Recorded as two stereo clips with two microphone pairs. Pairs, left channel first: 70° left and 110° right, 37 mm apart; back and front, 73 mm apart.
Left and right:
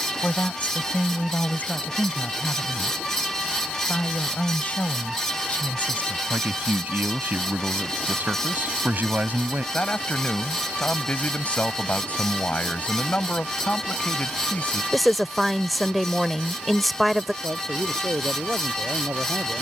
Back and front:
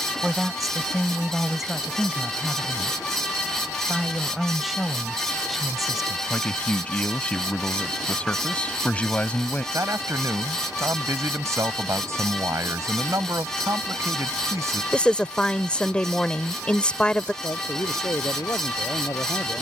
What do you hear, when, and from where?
0.2 s a woman speaking: 90° left
6.3 s a man speaking: 110° right
9.7 s a man speaking: 30° left
14.9 s a woman speaking: 160° left
17.4 s a man speaking: 130° right